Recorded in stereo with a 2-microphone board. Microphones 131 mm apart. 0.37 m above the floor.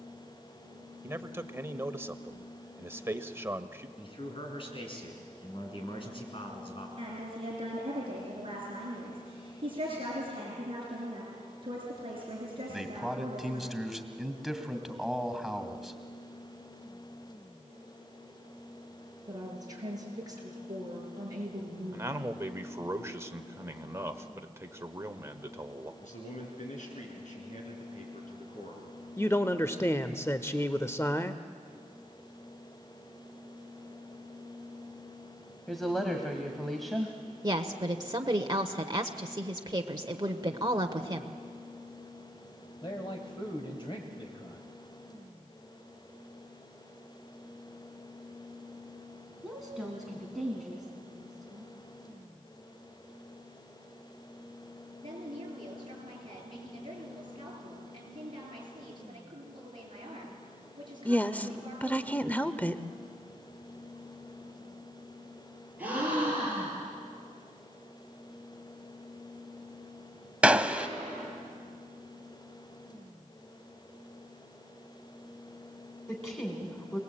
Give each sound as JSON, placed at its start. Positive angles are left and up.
{"t": 1.0, "sound": "a man speaking", "side_deg": -20, "distance_m": 1.2}
{"t": 4.0, "sound": "a man speaking", "side_deg": 40, "distance_m": 5.0}
{"t": 7.0, "sound": "a woman speaking", "side_deg": -40, "distance_m": 5.5}
{"t": 12.7, "sound": "a man speaking", "side_deg": 0, "distance_m": 2.5}
{"t": 19.3, "sound": "a woman speaking", "side_deg": -30, "distance_m": 6.5}
{"t": 21.9, "sound": "a man speaking", "side_deg": -20, "distance_m": 1.3}
{"t": 26.0, "sound": "a man speaking", "side_deg": 65, "distance_m": 5.5}
{"t": 29.2, "sound": "a man speaking", "side_deg": 20, "distance_m": 0.8}
{"t": 35.7, "sound": "a woman speaking", "side_deg": 0, "distance_m": 1.7}
{"t": 37.4, "sound": "a woman speaking", "side_deg": -30, "distance_m": 1.1}
{"t": 42.8, "sound": "a man speaking", "side_deg": 40, "distance_m": 2.5}
{"t": 49.4, "sound": "a woman speaking", "side_deg": 0, "distance_m": 3.0}
{"t": 55.0, "sound": "a woman speaking", "side_deg": -40, "distance_m": 8.5}
{"t": 61.0, "sound": "a woman speaking", "side_deg": 10, "distance_m": 0.9}
{"t": 65.8, "sound": "a gasp", "side_deg": -15, "distance_m": 10.0}
{"t": 70.4, "sound": "a gunshot", "side_deg": -10, "distance_m": 1.1}
{"t": 76.1, "sound": "a woman speaking", "side_deg": 15, "distance_m": 3.0}